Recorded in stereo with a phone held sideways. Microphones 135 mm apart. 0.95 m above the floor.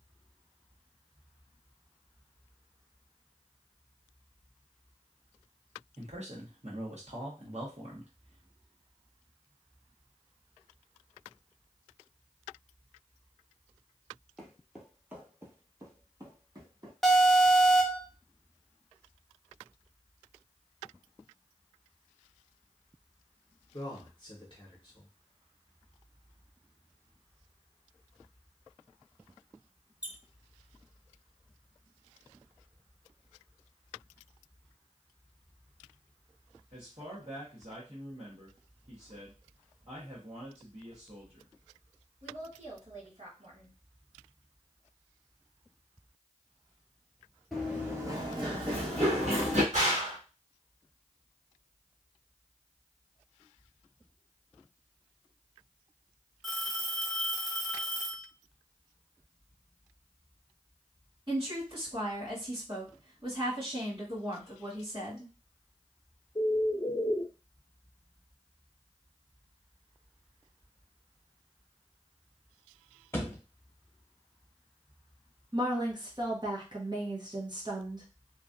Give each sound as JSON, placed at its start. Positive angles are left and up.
{"t": 6.0, "sound": "a man speaking", "side_deg": -55, "distance_m": 1.2}
{"t": 14.4, "sound": "footsteps", "side_deg": 0, "distance_m": 1.0}
{"t": 17.0, "sound": "an alarm", "side_deg": 0, "distance_m": 0.6}
{"t": 23.7, "sound": "a man speaking", "side_deg": 40, "distance_m": 0.9}
{"t": 30.0, "sound": "a squeak", "side_deg": -10, "distance_m": 0.7}
{"t": 36.7, "sound": "a man speaking", "side_deg": -55, "distance_m": 1.1}
{"t": 42.2, "sound": "a woman speaking", "side_deg": -60, "distance_m": 1.5}
{"t": 47.5, "sound": "running footsteps", "side_deg": 0, "distance_m": 1.0}
{"t": 49.7, "sound": "a gunshot", "side_deg": -65, "distance_m": 1.7}
{"t": 56.4, "sound": "a phone ringing", "side_deg": 0, "distance_m": 0.9}
{"t": 61.3, "sound": "a woman speaking", "side_deg": -35, "distance_m": 2.0}
{"t": 66.3, "sound": "a bird", "side_deg": 30, "distance_m": 0.6}
{"t": 73.1, "sound": "a thud", "side_deg": 20, "distance_m": 1.0}
{"t": 75.5, "sound": "a woman speaking", "side_deg": -35, "distance_m": 1.0}